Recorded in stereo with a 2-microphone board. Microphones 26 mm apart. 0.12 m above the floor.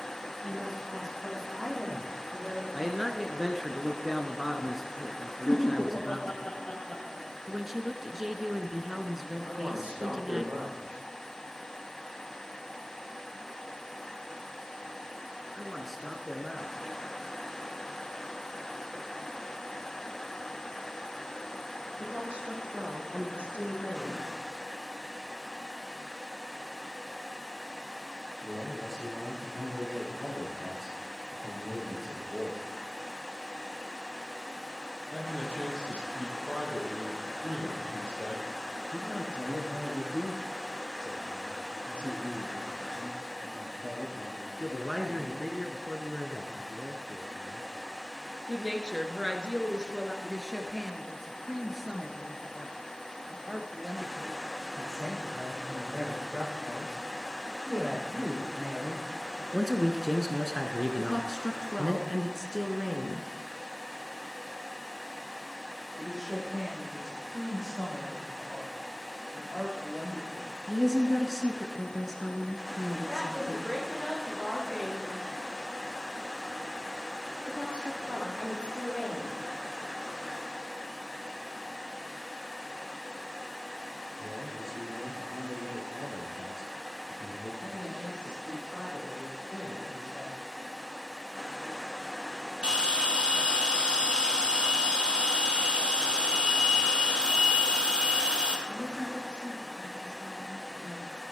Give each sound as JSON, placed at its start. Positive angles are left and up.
{"t": 0.4, "sound": "a woman speaking", "side_deg": -15, "distance_m": 5.5}
{"t": 2.7, "sound": "a man speaking", "side_deg": -5, "distance_m": 1.3}
{"t": 5.5, "sound": "laughter", "side_deg": 50, "distance_m": 2.5}
{"t": 7.5, "sound": "a woman speaking", "side_deg": -10, "distance_m": 1.1}
{"t": 9.4, "sound": "a man speaking", "side_deg": -75, "distance_m": 9.5}
{"t": 15.5, "sound": "a man speaking", "side_deg": 10, "distance_m": 1.5}
{"t": 22.0, "sound": "a woman speaking", "side_deg": -65, "distance_m": 5.0}
{"t": 28.4, "sound": "a man speaking", "side_deg": -5, "distance_m": 8.5}
{"t": 35.1, "sound": "a man speaking", "side_deg": -65, "distance_m": 5.0}
{"t": 38.9, "sound": "a man speaking", "side_deg": 60, "distance_m": 3.5}
{"t": 44.6, "sound": "a man speaking", "side_deg": 10, "distance_m": 1.5}
{"t": 48.5, "sound": "a woman speaking", "side_deg": 40, "distance_m": 2.0}
{"t": 50.2, "sound": "a woman speaking", "side_deg": 0, "distance_m": 1.7}
{"t": 54.8, "sound": "a man speaking", "side_deg": 15, "distance_m": 8.5}
{"t": 59.5, "sound": "a man speaking", "side_deg": 0, "distance_m": 1.1}
{"t": 61.0, "sound": "a woman speaking", "side_deg": 20, "distance_m": 1.1}
{"t": 66.0, "sound": "a woman speaking", "side_deg": -20, "distance_m": 4.5}
{"t": 70.7, "sound": "a woman speaking", "side_deg": 5, "distance_m": 1.3}
{"t": 73.1, "sound": "a woman speaking", "side_deg": -5, "distance_m": 6.5}
{"t": 77.5, "sound": "a woman speaking", "side_deg": -75, "distance_m": 8.0}
{"t": 84.2, "sound": "a man speaking", "side_deg": 30, "distance_m": 3.5}
{"t": 87.6, "sound": "a man speaking", "side_deg": -60, "distance_m": 5.0}
{"t": 92.6, "sound": "a bell", "side_deg": -50, "distance_m": 3.5}
{"t": 98.7, "sound": "a woman speaking", "side_deg": -65, "distance_m": 10.0}